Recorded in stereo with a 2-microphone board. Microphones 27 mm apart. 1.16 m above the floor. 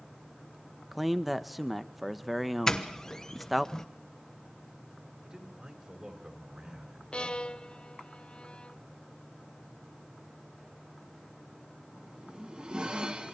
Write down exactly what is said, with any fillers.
claimed that sumac for his very own, and stout... He didn't like the look of Ran.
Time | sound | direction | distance
0.9 | a man speaking | 5° right (ahead or behind) | 0.8 m
2.7 | a doorbell | 20° left (ahead or behind) | 1.2 m
5.2 | a man speaking | 30° right (ahead or behind) | 4.5 m
7.1 | a violin | 35° left (ahead or behind) | 0.6 m
11.9 | a zipper | 40° right (ahead or behind) | 4.5 m